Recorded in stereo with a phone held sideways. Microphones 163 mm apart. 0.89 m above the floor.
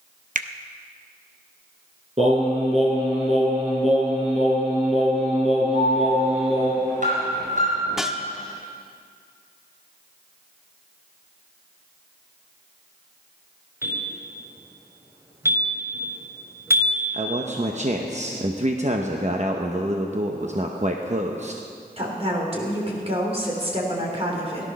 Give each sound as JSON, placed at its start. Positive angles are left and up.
{"t": 0.3, "sound": "a finger snap", "side_deg": -50, "distance_m": 0.7}
{"t": 2.2, "sound": "singing", "side_deg": -40, "distance_m": 4.0}
{"t": 5.7, "sound": "an alarm", "side_deg": -50, "distance_m": 5.0}
{"t": 7.9, "sound": "a whoosh", "side_deg": -5, "distance_m": 0.7}
{"t": 13.8, "sound": "a bell", "side_deg": -20, "distance_m": 4.5}
{"t": 17.1, "sound": "a man speaking", "side_deg": -45, "distance_m": 0.8}
{"t": 22.0, "sound": "a woman speaking", "side_deg": -40, "distance_m": 3.5}